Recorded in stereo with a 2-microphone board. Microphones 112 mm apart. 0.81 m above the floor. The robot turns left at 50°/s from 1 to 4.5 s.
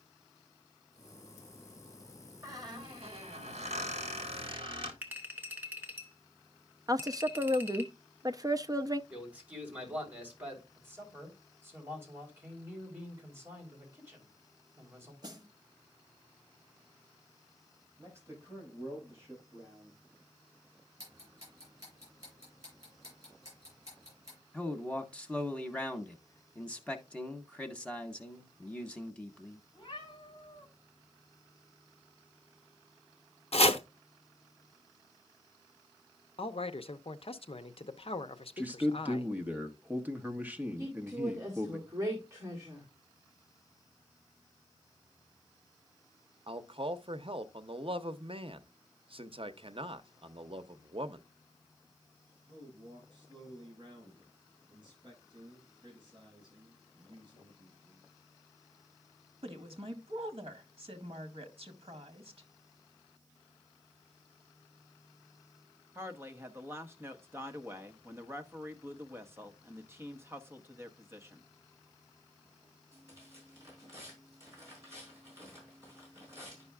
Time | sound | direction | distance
2.4 | a squeak | 30° right | 1.5 m
5.0 | a clink | 15° right (ahead or behind) | 1.1 m
6.9 | a woman speaking | 30° right (ahead or behind) | 0.5 m
9.1 | a man speaking | 15° right (ahead or behind) | 3 m
10.7 | a man speaking | 20° right (ahead or behind) | 3.5 m
15.2 | a snare drum | 35° right (ahead or behind) | 1.0 m
18.0 | a man speaking | 25° right (ahead or behind) | 7.5 m
21.0 | ticking | 25° right (ahead or behind) | 8 m
24.5 | a man speaking | 10° left (ahead or behind) | 0.8 m
29.7 | a cat meowing | 40° left (ahead or behind) | 4 m
33.5 | chopping | 60° left (ahead or behind) | 0.9 m
36.4 | a man speaking | 55° left (ahead or behind) | 0.7 m
38.6 | a man speaking | 15° right (ahead or behind) | 1.2 m
40.8 | a woman speaking | 25° right (ahead or behind) | 2 m
46.5 | a man speaking | 50° right (ahead or behind) | 0.6 m
52.5 | a man speaking | 35° right (ahead or behind) | 7 m
59.4 | a woman speaking | 55° right (ahead or behind) | 1.5 m
66.0 | a woman speaking | 20° right (ahead or behind) | 0.9 m
72.9 | tearing paper | 25° right (ahead or behind) | 5.5 m